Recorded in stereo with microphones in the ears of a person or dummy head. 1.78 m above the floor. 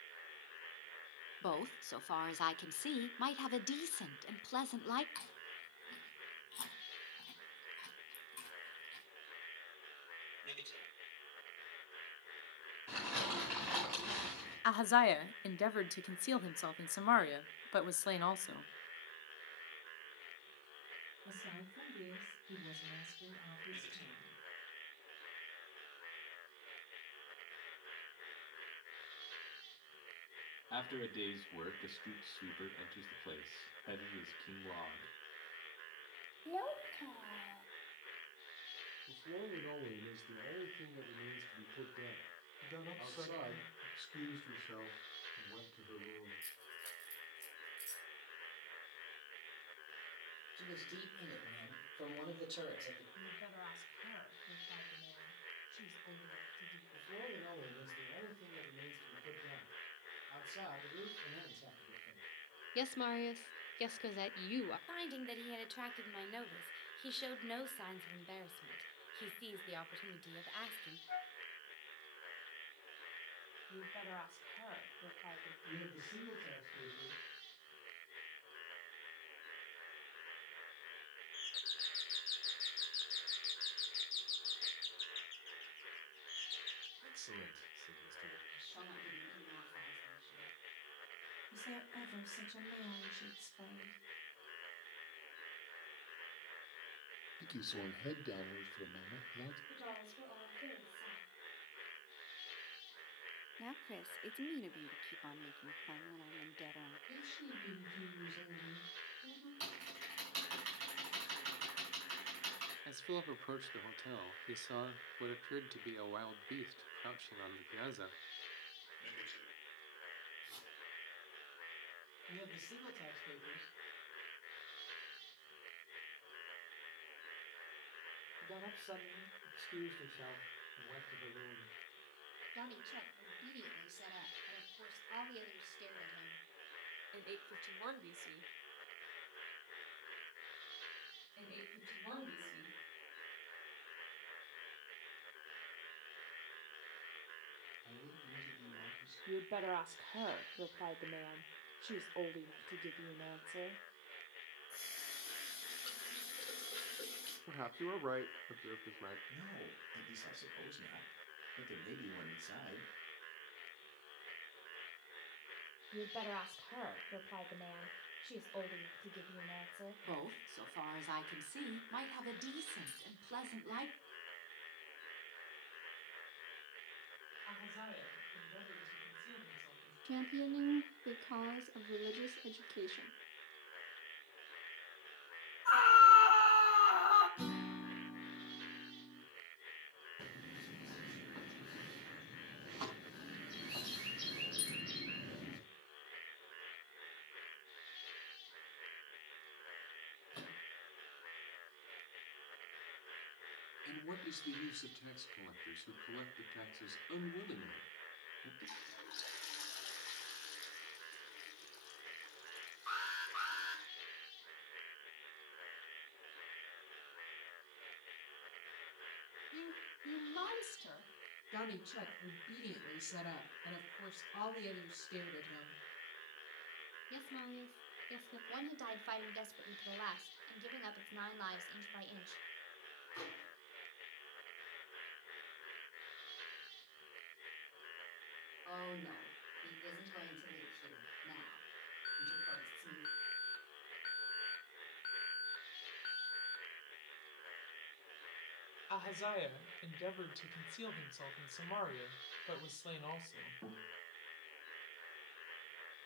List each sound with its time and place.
1.4 s a woman speaking: 75° left (ahead or behind), 0.6 m
5.2 s chewing: 60° left (ahead or behind), 2.5 m
10.4 s a man speaking: 45° right (ahead or behind), 5.5 m
12.9 s crumpling: 10° right (ahead or behind), 9.5 m
14.6 s a woman speaking: 55° left (ahead or behind), 0.5 m
21.2 s a woman speaking: 60° right (ahead or behind), 5 m
23.7 s a man speaking: 35° right (ahead or behind), 4.5 m
30.7 s a man speaking: 25° left (ahead or behind), 2.5 m
36.5 s a child speaking: 5° left (ahead or behind), 0.8 m
39.1 s a man speaking: 65° right (ahead or behind), 1.5 m
42.6 s a man speaking: centre (ahead or behind), 5 m
46.4 s keys jangling: 40° right (ahead or behind), 5.5 m
50.6 s a man speaking: 25° right (ahead or behind), 8 m
53.1 s a woman speaking: 80° left, 3.5 m
56.9 s a man speaking: 30° right (ahead or behind), 6 m
62.8 s a woman speaking: 45° left (ahead or behind), 0.6 m
64.9 s a woman speaking: centre (ahead or behind), 0.9 m
71.1 s a flute: 55° left (ahead or behind), 0.9 m
73.7 s a woman speaking: 10° left (ahead or behind), 3 m
75.6 s a man speaking: 30° right (ahead or behind), 9.5 m
81.3 s a doorbell: 70° left (ahead or behind), 3 m
87.0 s a man speaking: 60° right (ahead or behind), 1.3 m
88.5 s a woman speaking: 5° right (ahead or behind), 8.5 m
91.5 s a woman speaking: 15° left (ahead or behind), 3.5 m
97.4 s a man speaking: 20° left (ahead or behind), 1.8 m
99.7 s a woman speaking: 25° right (ahead or behind), 6.5 m
103.6 s a woman speaking: 5° left (ahead or behind), 0.6 m
107.1 s a woman speaking: 5° right (ahead or behind), 10 m
109.6 s typing on a keyboard: 35° right (ahead or behind), 4 m
112.8 s a man speaking: 55° right (ahead or behind), 0.6 m
119.0 s a man speaking: 40° right (ahead or behind), 6 m
120.4 s a whoosh: 20° right (ahead or behind), 3.5 m
122.3 s a man speaking: 5° right (ahead or behind), 4.5 m
128.4 s a man speaking: 15° right (ahead or behind), 1.4 m
132.6 s a woman speaking: 50° right (ahead or behind), 2.5 m
137.1 s a woman speaking: 60° right (ahead or behind), 1.0 m
141.4 s a woman speaking: 40° right (ahead or behind), 9 m
147.8 s a man speaking: 5° right (ahead or behind), 8 m
149.3 s a woman speaking: 45° right (ahead or behind), 0.5 m
154.7 s a running tap: 30° left (ahead or behind), 3 m
157.5 s a man speaking: 10° right (ahead or behind), 0.6 m
159.3 s a man speaking: 60° right (ahead or behind), 2.5 m
165.9 s a woman speaking: centre (ahead or behind), 1.2 m
170.0 s a woman speaking: 50° right (ahead or behind), 1.1 m
172.9 s keys jangling: 75° left (ahead or behind), 4.5 m
177.4 s a woman speaking: 10° right (ahead or behind), 10 m
180.1 s a woman speaking: 55° right (ahead or behind), 0.6 m
185.7 s a scream: 75° left (ahead or behind), 2.5 m
187.4 s a guitar: 5° right (ahead or behind), 3.5 m
190.2 s a bird: 25° right (ahead or behind), 5.5 m
194.6 s keys jangling: 55° left (ahead or behind), 1.1 m
200.3 s a microwave: 25° left (ahead or behind), 2 m
203.8 s a man speaking: 75° left (ahead or behind), 3.5 m
208.6 s a toilet flushing: 70° left (ahead or behind), 1.2 m
212.9 s an alarm: 5° left (ahead or behind), 6 m
219.5 s a woman speaking: 75° left (ahead or behind), 2 m
221.5 s a woman speaking: 60° left (ahead or behind), 3 m
227.1 s a woman speaking: 40° left (ahead or behind), 2.5 m
228.5 s a woman speaking: 75° right (ahead or behind), 1.1 m
233.1 s a microwave: 15° left (ahead or behind), 5 m
238.7 s a woman speaking: 5° right (ahead or behind), 8.5 m
242.1 s an alarm: 55° left (ahead or behind), 1.2 m
248.9 s a woman speaking: 35° left (ahead or behind), 1.8 m
253.6 s a guitar: 5° right (ahead or behind), 4 m